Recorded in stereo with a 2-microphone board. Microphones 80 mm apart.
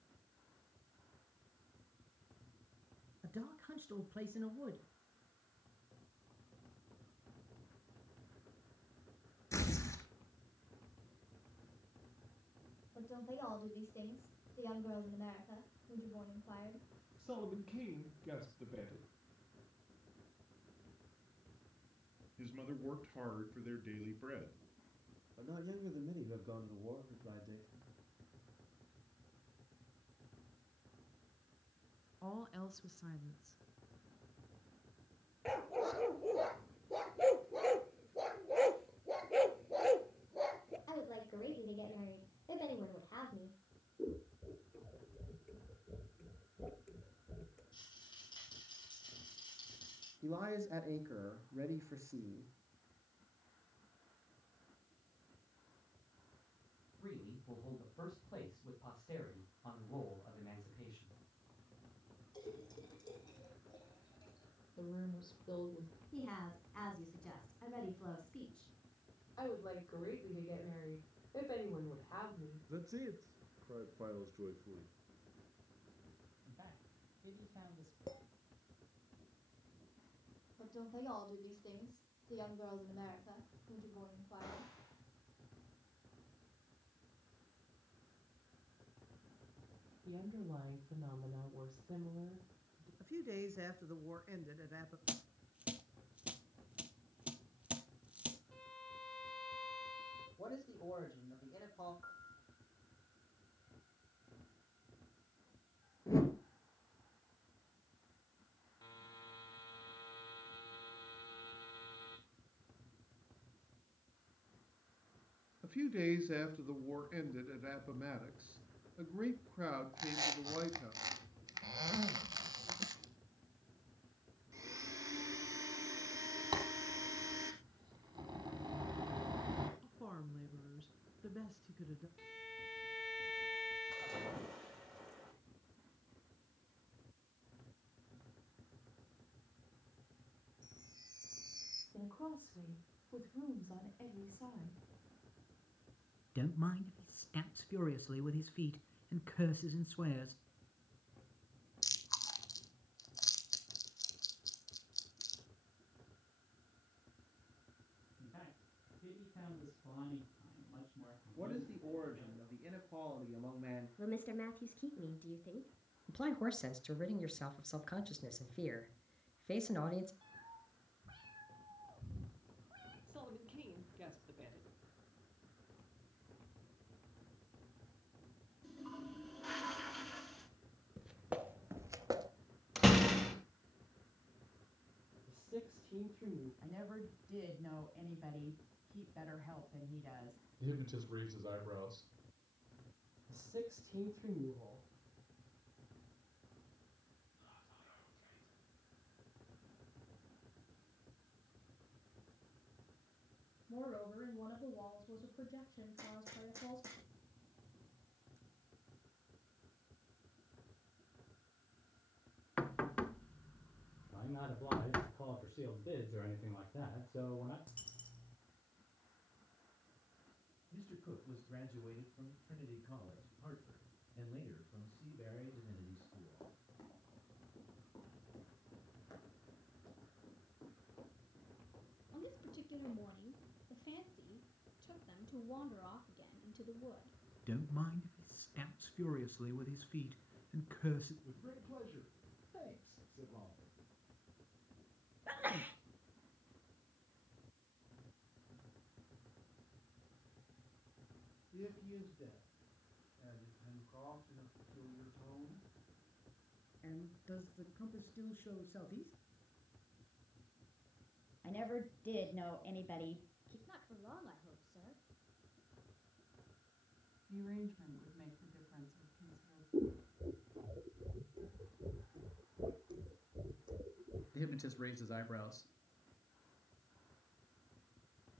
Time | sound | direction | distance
3.2 | a man speaking | 25° right (ahead or behind) | 1.6 m
9.5 | tearing paper | 40° left (ahead or behind) | 2 m
12.9 | a woman speaking | 35° left (ahead or behind) | 4.5 m
17.2 | a man speaking | 5° right (ahead or behind) | 3 m
22.4 | a man speaking | 15° right (ahead or behind) | 2.0 m
25.4 | a man speaking | 55° right (ahead or behind) | 2.5 m
32.2 | a woman speaking | 5° left (ahead or behind) | 1.1 m
35.5 | a dog barking | centre (ahead or behind) | 1.0 m
40.9 | a woman speaking | 50° left (ahead or behind) | 3.5 m
44.0 | scissors | 5° left (ahead or behind) | 1.7 m
47.7 | a rattle | 75° left (ahead or behind) | 8 m
50.2 | a man speaking | 40° right (ahead or behind) | 2 m
57.0 | a man speaking | 55° left (ahead or behind) | 10 m
62.3 | a splash | 60° left (ahead or behind) | 5 m
64.8 | a woman speaking | 75° left (ahead or behind) | 5 m
66.1 | a woman speaking | 10° left (ahead or behind) | 6 m
69.4 | a woman speaking | 50° left (ahead or behind) | 6 m
72.7 | a man speaking | 45° right (ahead or behind) | 1.6 m
76.5 | a man speaking | 45° right (ahead or behind) | 4.5 m
78.1 | a clink | 60° left (ahead or behind) | 1.3 m
80.6 | a woman speaking | 60° left (ahead or behind) | 4.5 m
84.4 | a gunshot | 45° left (ahead or behind) | 5.5 m
90.0 | a woman speaking | 60° right (ahead or behind) | 5 m
93.0 | a man speaking | 35° right (ahead or behind) | 1.2 m
95.1 | a dropped coin | 15° right (ahead or behind) | 0.8 m
98.5 | a violin | 10° left (ahead or behind) | 2 m
100.4 | a man speaking | 55° left (ahead or behind) | 5 m
102.0 | a piano | 40° left (ahead or behind) | 5.5 m
106.1 | a whoosh | 45° left (ahead or behind) | 2.0 m
108.8 | a buzzer | 50° left (ahead or behind) | 1.6 m
115.6 | a man speaking | 15° right (ahead or behind) | 2 m
119.9 | a squeak | 55° right (ahead or behind) | 0.8 m
124.5 | a blender | 40° right (ahead or behind) | 2 m
126.5 | boiling | 65° right (ahead or behind) | 4 m
129.8 | a woman speaking | centre (ahead or behind) | 1.1 m
132.2 | a violin | centre (ahead or behind) | 1.6 m
133.9 | a splash | 5° left (ahead or behind) | 7.5 m
140.6 | a chime | 55° right (ahead or behind) | 1.5 m
141.9 | a woman speaking | 25° left (ahead or behind) | 5.5 m
146.3 | a man speaking | 25° left (ahead or behind) | 1.1 m
151.8 | chewing | 50° left (ahead or behind) | 0.9 m
158.2 | a man speaking | 45° left (ahead or behind) | 8.5 m
161.4 | a man speaking | 15° right (ahead or behind) | 2 m
164.0 | a woman speaking | 25° left (ahead or behind) | 2.0 m
166.1 | a man speaking | 10° left (ahead or behind) | 1.8 m
170.2 | a cat meowing | 80° right | 1.8 m
173.1 | a man speaking | 15° right (ahead or behind) | 3.5 m
178.6 | a toilet flushing | centre (ahead or behind) | 1.7 m
181.0 | footsteps | 5° right (ahead or behind) | 1.6 m
182.8 | a door slam | centre (ahead or behind) | 2.5 m
185.3 | a man speaking | 15° right (ahead or behind) | 4 m
186.6 | a woman speaking | 10° right (ahead or behind) | 7.5 m
190.6 | a man speaking | 60° right (ahead or behind) | 3 m
193.3 | a man speaking | 40° right (ahead or behind) | 5.5 m
197.4 | whispering | 70° left (ahead or behind) | 6 m
203.7 | a woman speaking | 50° left (ahead or behind) | 2.5 m
206.0 | a gunshot | 35° right (ahead or behind) | 4 m
212.6 | knocking | 15° left (ahead or behind) | 0.8 m
214.1 | a man speaking | 40° left (ahead or behind) | 3.5 m
217.7 | a dropped coin | 20° left (ahead or behind) | 1.2 m
220.7 | a man speaking | 20° left (ahead or behind) | 5 m
226.0 | running footsteps | 60° left (ahead or behind) | 8.5 m
232.1 | a woman speaking | 65° left (ahead or behind) | 2.5 m
237.5 | a man speaking | 25° left (ahead or behind) | 1.4 m
241.2 | a man speaking | 20° left (ahead or behind) | 4 m
245.3 | a sneeze | 20° right (ahead or behind) | 1.4 m
251.5 | a man speaking | 55° left (ahead or behind) | 7.5 m
256.8 | a man speaking | 30° left (ahead or behind) | 1.9 m
261.4 | a woman speaking | 25° left (ahead or behind) | 2.5 m
263.7 | a woman speaking | centre (ahead or behind) | 3.5 m
267.3 | a woman speaking | 5° right (ahead or behind) | 8 m
269.7 | scissors | 75° right (ahead or behind) | 1.3 m
274.3 | a man speaking | 45° left (ahead or behind) | 2 m